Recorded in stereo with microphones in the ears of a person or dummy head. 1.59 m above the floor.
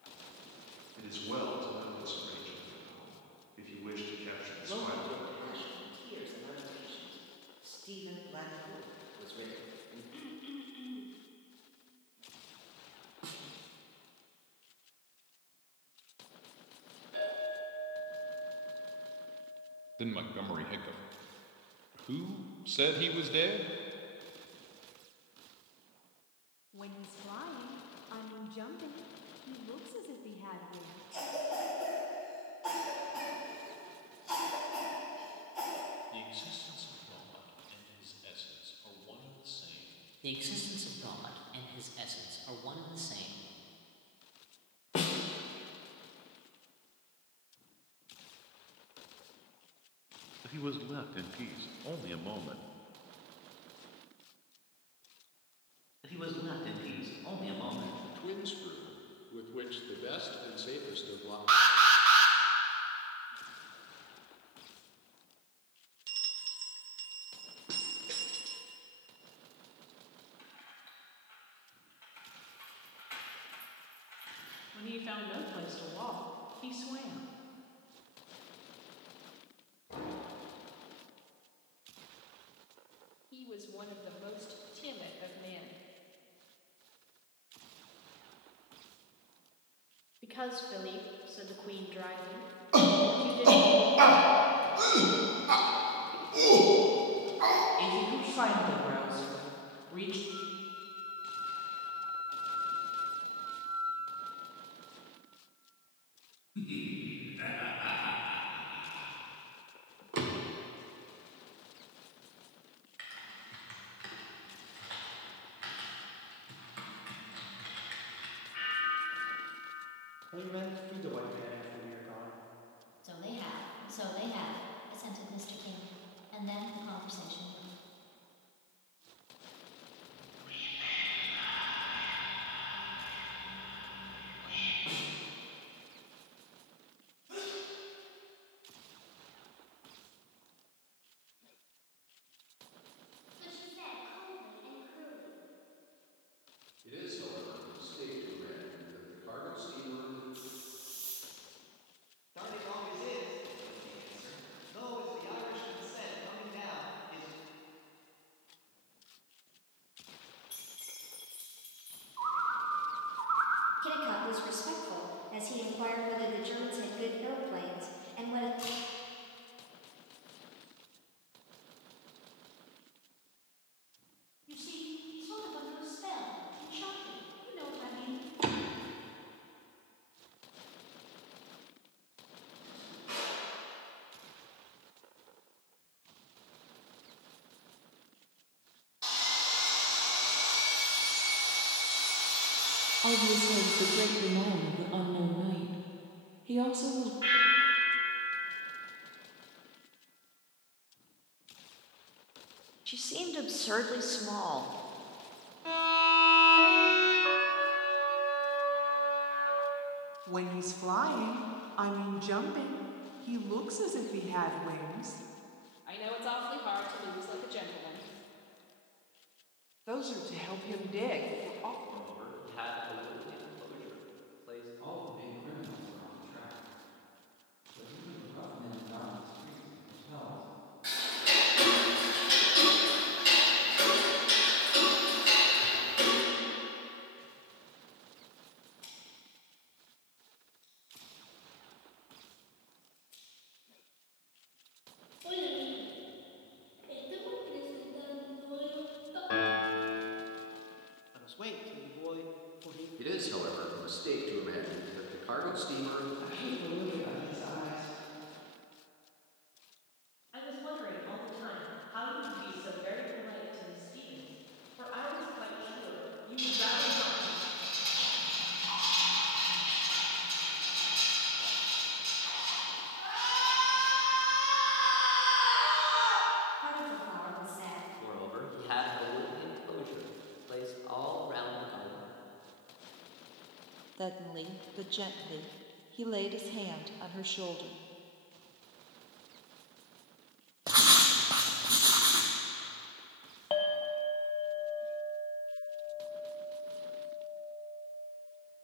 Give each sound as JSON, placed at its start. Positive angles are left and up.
{"t": 1.0, "sound": "a man speaking", "side_deg": -55, "distance_m": 2.0}
{"t": 4.5, "sound": "a man speaking", "side_deg": -30, "distance_m": 2.5}
{"t": 10.1, "sound": "throat clearing", "side_deg": 5, "distance_m": 1.0}
{"t": 13.2, "sound": "a snare drum", "side_deg": -65, "distance_m": 0.9}
{"t": 17.1, "sound": "a clink", "side_deg": -65, "distance_m": 4.0}
{"t": 20.0, "sound": "a man speaking", "side_deg": -40, "distance_m": 0.7}
{"t": 26.7, "sound": "a woman speaking", "side_deg": 55, "distance_m": 0.6}
{"t": 31.1, "sound": "a cough", "side_deg": 0, "distance_m": 4.0}
{"t": 36.1, "sound": "a man speaking", "side_deg": 25, "distance_m": 1.5}
{"t": 40.2, "sound": "a man speaking", "side_deg": -45, "distance_m": 0.7}
{"t": 45.0, "sound": "a snare drum", "side_deg": 30, "distance_m": 0.5}
{"t": 50.4, "sound": "a man speaking", "side_deg": -5, "distance_m": 0.5}
{"t": 56.0, "sound": "a man speaking", "side_deg": 0, "distance_m": 2.0}
{"t": 58.0, "sound": "a man speaking", "side_deg": 35, "distance_m": 1.3}
{"t": 61.5, "sound": "an alarm", "side_deg": -70, "distance_m": 1.0}
{"t": 66.1, "sound": "a bell", "side_deg": -50, "distance_m": 0.6}
{"t": 70.4, "sound": "keys jangling", "side_deg": -10, "distance_m": 1.2}
{"t": 74.7, "sound": "a woman speaking", "side_deg": 5, "distance_m": 1.2}
{"t": 79.9, "sound": "knocking", "side_deg": 40, "distance_m": 4.0}
{"t": 83.3, "sound": "a woman speaking", "side_deg": 30, "distance_m": 0.7}
{"t": 90.2, "sound": "a woman speaking", "side_deg": -5, "distance_m": 1.6}
{"t": 92.7, "sound": "a shout", "side_deg": -60, "distance_m": 1.1}
{"t": 97.8, "sound": "a woman speaking", "side_deg": 10, "distance_m": 2.0}
{"t": 100.3, "sound": "a flute", "side_deg": 0, "distance_m": 3.5}
{"t": 106.5, "sound": "laughter", "side_deg": 55, "distance_m": 3.0}
{"t": 110.1, "sound": "a door slam", "side_deg": -50, "distance_m": 0.7}
{"t": 113.0, "sound": "typing on a keyboard", "side_deg": -50, "distance_m": 0.9}
{"t": 118.5, "sound": "a bell", "side_deg": 45, "distance_m": 2.5}
{"t": 120.3, "sound": "a man speaking", "side_deg": -30, "distance_m": 1.8}
{"t": 123.0, "sound": "a woman speaking", "side_deg": 85, "distance_m": 1.4}
{"t": 130.0, "sound": "whispering", "side_deg": 60, "distance_m": 2.0}
{"t": 134.9, "sound": "a snare drum", "side_deg": 20, "distance_m": 3.0}
{"t": 137.3, "sound": "a sneeze", "side_deg": -55, "distance_m": 2.0}
{"t": 143.4, "sound": "a woman speaking", "side_deg": -85, "distance_m": 3.0}
{"t": 146.8, "sound": "a man speaking", "side_deg": -70, "distance_m": 4.0}
{"t": 150.3, "sound": "a hiss", "side_deg": -30, "distance_m": 1.5}
{"t": 152.3, "sound": "a man speaking", "side_deg": 40, "distance_m": 2.0}
{"t": 160.5, "sound": "keys jangling", "side_deg": -5, "distance_m": 0.8}
{"t": 162.2, "sound": "a bird", "side_deg": -75, "distance_m": 1.0}
{"t": 163.8, "sound": "a woman speaking", "side_deg": -40, "distance_m": 1.0}
{"t": 168.6, "sound": "a crack", "side_deg": 45, "distance_m": 3.0}
{"t": 174.5, "sound": "a woman speaking", "side_deg": 10, "distance_m": 3.0}
{"t": 178.4, "sound": "a door slam", "side_deg": -35, "distance_m": 0.5}
{"t": 182.6, "sound": "a drawer", "side_deg": -70, "distance_m": 3.0}
{"t": 189.0, "sound": "sawing", "side_deg": -15, "distance_m": 3.0}
{"t": 193.0, "sound": "a woman speaking", "side_deg": -35, "distance_m": 0.5}
{"t": 197.2, "sound": "a bell", "side_deg": -25, "distance_m": 2.0}
{"t": 202.9, "sound": "a woman speaking", "side_deg": 0, "distance_m": 0.7}
{"t": 205.7, "sound": "a violin", "side_deg": -10, "distance_m": 1.2}
{"t": 207.2, "sound": "a trumpet", "side_deg": 0, "distance_m": 0.9}
{"t": 210.3, "sound": "a woman speaking", "side_deg": -75, "distance_m": 0.8}
{"t": 215.9, "sound": "a woman speaking", "side_deg": 45, "distance_m": 0.6}
{"t": 219.9, "sound": "a woman speaking", "side_deg": 0, "distance_m": 0.8}
{"t": 221.8, "sound": "a man speaking", "side_deg": 5, "distance_m": 2.5}
{"t": 224.8, "sound": "a man speaking", "side_deg": -55, "distance_m": 4.0}
{"t": 230.8, "sound": "ticking", "side_deg": -55, "distance_m": 2.0}
{"t": 238.8, "sound": "scissors", "side_deg": 35, "distance_m": 1.5}
{"t": 245.2, "sound": "a child speaking", "side_deg": -45, "distance_m": 2.0}
{"t": 249.3, "sound": "a piano", "side_deg": 60, "distance_m": 1.6}
{"t": 251.1, "sound": "a man speaking", "side_deg": 65, "distance_m": 1.0}
{"t": 253.0, "sound": "a man speaking", "side_deg": -75, "distance_m": 1.4}
{"t": 256.2, "sound": "a woman speaking", "side_deg": 30, "distance_m": 1.7}
{"t": 260.3, "sound": "a woman speaking", "side_deg": 15, "distance_m": 3.5}
{"t": 266.4, "sound": "dripping", "side_deg": -65, "distance_m": 4.0}
{"t": 273.0, "sound": "a shout", "side_deg": -65, "distance_m": 3.0}
{"t": 276.6, "sound": "a woman speaking", "side_deg": -35, "distance_m": 2.0}
{"t": 278.0, "sound": "a man speaking", "side_deg": 70, "distance_m": 1.3}
{"t": 284.0, "sound": "a woman speaking", "side_deg": -20, "distance_m": 0.6}
{"t": 290.7, "sound": "writing", "side_deg": -20, "distance_m": 0.6}
{"t": 293.5, "sound": "a clink", "side_deg": 30, "distance_m": 0.8}